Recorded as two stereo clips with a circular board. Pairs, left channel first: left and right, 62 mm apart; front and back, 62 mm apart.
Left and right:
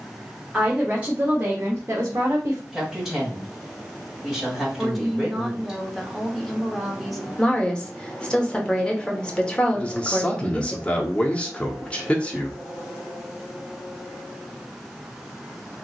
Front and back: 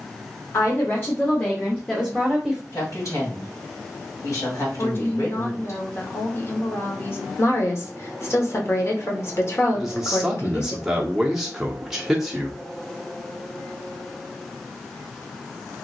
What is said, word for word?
I, the wretched little vagrant that was brought up before. Chapter ten. We shall have to be written. Or do you not know that all the immoralities of Marius, still separated from his betrothed, it's the suddenness of that waistcoat which hits you.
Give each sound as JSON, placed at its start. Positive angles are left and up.
{"t": 0.5, "sound": "a woman speaking", "azimuth_deg": -15, "distance_m": 1.1}
{"t": 2.7, "sound": "a woman speaking", "azimuth_deg": -5, "distance_m": 2.5}
{"t": 4.8, "sound": "a woman speaking", "azimuth_deg": 5, "distance_m": 0.9}
{"t": 7.4, "sound": "a woman speaking", "azimuth_deg": 20, "distance_m": 1.0}
{"t": 9.8, "sound": "a man speaking", "azimuth_deg": 105, "distance_m": 0.7}